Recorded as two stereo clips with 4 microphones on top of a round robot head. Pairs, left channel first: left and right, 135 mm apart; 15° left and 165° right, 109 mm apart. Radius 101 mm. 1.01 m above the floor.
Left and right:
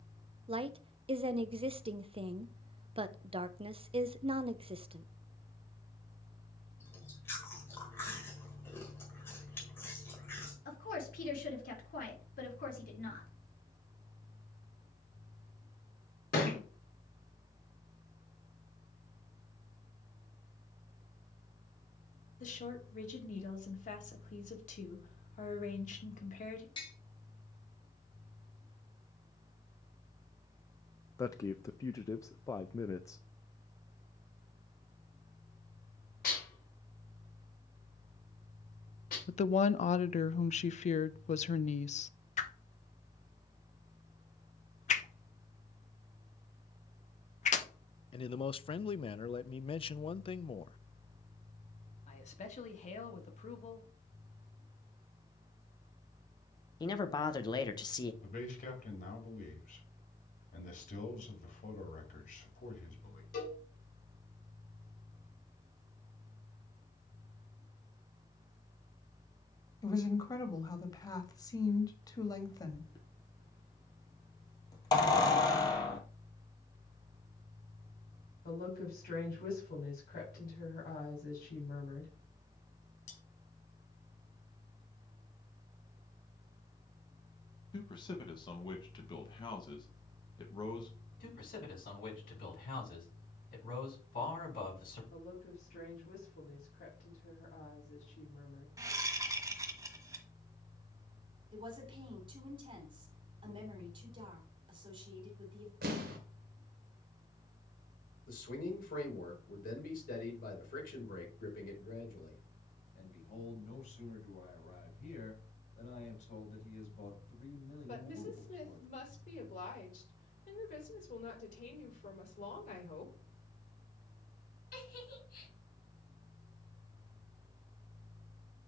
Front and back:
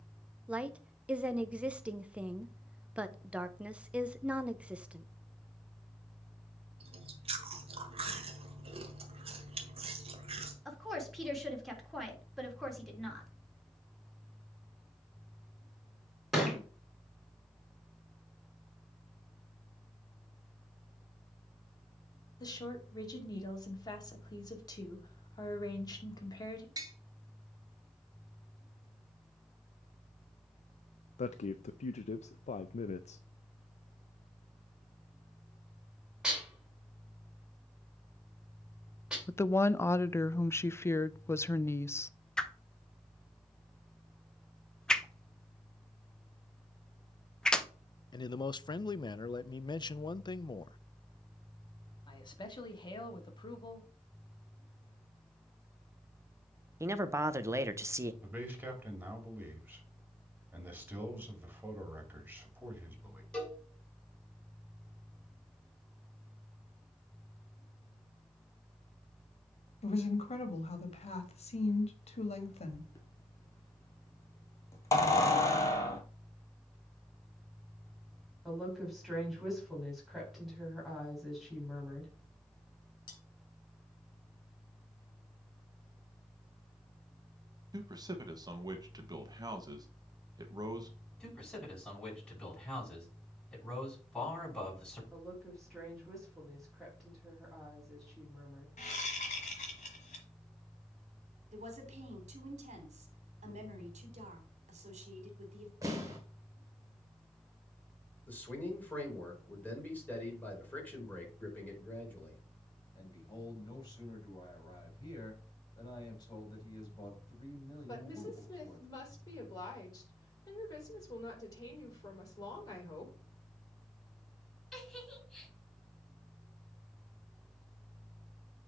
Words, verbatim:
Light is an existing thing, but darkness is non existent. Of course, Peter should have kept quiet, but of course he did not. The short, rigid needles and fascicles of two are arranged in comparative. That gave the fugitives five minutes. But the one auditor whom she feared was her niece. And in the most friendly manner, let me mention one thing more. I especially hail with approval. He never bothered later to see it. The base captain now believes, and the stills of the photo records support his belief. It was incredible how the path seemed to lengthen. A look of strange wistfulness crept into her eyes as she murmured, "Too precipitous on which to build houses, it rose too precipitous on which to build houses, it rose far above the sur-" A look of strange wistfulness crept into her eyes as she murmured, "There was a pain too intense, a memory too dark, associated with the..." The swinging framework would then be steadied by the friction brake gripping it gradually. And behold, no sooner do I arrive here than I am told that he has bought three million But Missus Smith worth. Must be obliged, and your business will not detain you from us long, I hope.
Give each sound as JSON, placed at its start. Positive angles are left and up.
{"t": 0.5, "sound": "a woman speaking", "azimuth_deg": -95, "distance_m": 0.7}
{"t": 6.8, "sound": "chewing", "azimuth_deg": 165, "distance_m": 1.5}
{"t": 10.7, "sound": "a woman speaking", "azimuth_deg": 100, "distance_m": 3.0}
{"t": 16.3, "sound": "a thud", "azimuth_deg": 105, "distance_m": 3.5}
{"t": 22.4, "sound": "a woman speaking", "azimuth_deg": 65, "distance_m": 2.5}
{"t": 26.8, "sound": "tapping", "azimuth_deg": 140, "distance_m": 2.0}
{"t": 31.2, "sound": "a man speaking", "azimuth_deg": 20, "distance_m": 0.5}
{"t": 36.2, "sound": "dishes clattering", "azimuth_deg": 110, "distance_m": 3.0}
{"t": 39.3, "sound": "a woman speaking", "azimuth_deg": 75, "distance_m": 0.6}
{"t": 42.4, "sound": "a whoosh", "azimuth_deg": 95, "distance_m": 1.1}
{"t": 48.1, "sound": "a man speaking", "azimuth_deg": 50, "distance_m": 0.5}
{"t": 52.1, "sound": "a man speaking", "azimuth_deg": 60, "distance_m": 2.0}
{"t": 56.8, "sound": "a man speaking", "azimuth_deg": 140, "distance_m": 1.0}
{"t": 58.2, "sound": "a man speaking", "azimuth_deg": 120, "distance_m": 3.0}
{"t": 63.3, "sound": "a cowbell", "azimuth_deg": 95, "distance_m": 4.5}
{"t": 69.8, "sound": "a woman speaking", "azimuth_deg": 30, "distance_m": 1.9}
{"t": 72.7, "sound": "a squeak", "azimuth_deg": 50, "distance_m": 1.1}
{"t": 78.5, "sound": "a woman speaking", "azimuth_deg": 105, "distance_m": 4.5}
{"t": 83.1, "sound": "cutlery clinking", "azimuth_deg": 60, "distance_m": 5.0}
{"t": 87.7, "sound": "a man speaking", "azimuth_deg": 145, "distance_m": 1.5}
{"t": 91.2, "sound": "a man speaking", "azimuth_deg": 95, "distance_m": 6.0}
{"t": 95.1, "sound": "a woman speaking", "azimuth_deg": 100, "distance_m": 3.0}
{"t": 98.8, "sound": "a whoosh", "azimuth_deg": -30, "distance_m": 1.2}
{"t": 101.5, "sound": "a woman speaking", "azimuth_deg": -145, "distance_m": 3.0}
{"t": 105.8, "sound": "an explosion", "azimuth_deg": -95, "distance_m": 1.5}
{"t": 108.3, "sound": "a man speaking", "azimuth_deg": 85, "distance_m": 4.0}
{"t": 113.0, "sound": "a man speaking", "azimuth_deg": 65, "distance_m": 5.0}
{"t": 117.9, "sound": "a woman speaking", "azimuth_deg": 70, "distance_m": 4.5}
{"t": 124.7, "sound": "a giggle", "azimuth_deg": 100, "distance_m": 6.0}